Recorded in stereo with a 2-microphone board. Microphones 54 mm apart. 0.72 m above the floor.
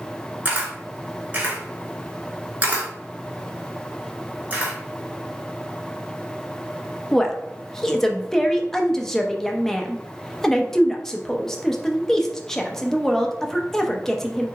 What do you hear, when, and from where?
0.5 s a camera shutter: 35° right (ahead or behind), 1.9 m
7.1 s a woman speaking: 10° left (ahead or behind), 0.5 m